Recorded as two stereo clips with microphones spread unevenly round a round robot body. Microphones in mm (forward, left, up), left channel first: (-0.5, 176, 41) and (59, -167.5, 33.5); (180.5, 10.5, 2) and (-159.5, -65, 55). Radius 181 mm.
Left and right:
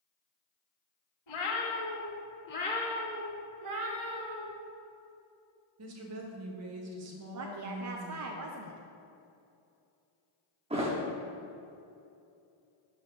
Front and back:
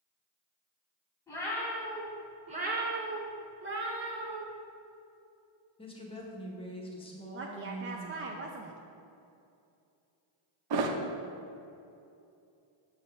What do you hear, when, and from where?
1.3 s a cat meowing: 100° left, 1.5 m; by 4.5 s 110° right, 1.7 m
5.8 s a woman speaking: 50° right, 1.3 m
7.3 s a woman speaking: 110° right, 0.5 m
10.7 s a thud: 155° right, 0.7 m